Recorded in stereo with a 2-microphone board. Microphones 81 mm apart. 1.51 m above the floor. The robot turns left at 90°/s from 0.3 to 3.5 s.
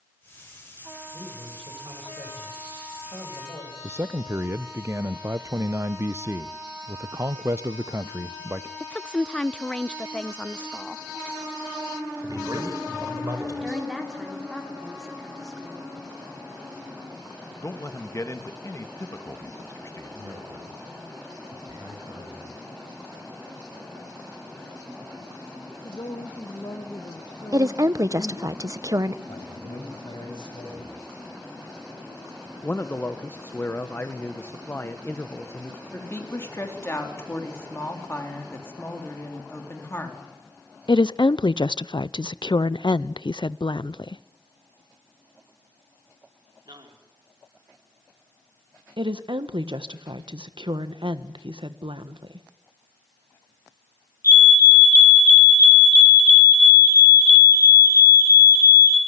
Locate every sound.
1.1 s a man speaking: 20° right, 9.5 m; by 3.7 s 125° left, 9.5 m
3.8 s a man speaking: 35° right (ahead or behind), 0.6 m
8.8 s a woman speaking: 10° left (ahead or behind), 0.6 m
12.2 s a man speaking: 45° right (ahead or behind), 6.5 m
13.6 s a woman speaking: centre (ahead or behind), 3 m
17.6 s a man speaking: 35° left (ahead or behind), 1.4 m
20.1 s a man speaking: 50° right (ahead or behind), 7 m
25.8 s a woman speaking: 60° left (ahead or behind), 1.5 m
27.5 s a woman speaking: 45° right (ahead or behind), 0.7 m
29.3 s a man speaking: 80° left, 8.5 m
32.6 s a man speaking: 30° left (ahead or behind), 1.2 m
35.9 s a woman speaking: 30° left (ahead or behind), 4 m
40.9 s a woman speaking: 65° left (ahead or behind), 0.6 m
46.6 s a man speaking: 65° right (ahead or behind), 4 m
49.0 s a woman speaking: 85° right, 1.5 m
54.2 s a fire alarm: 50° right (ahead or behind), 6 m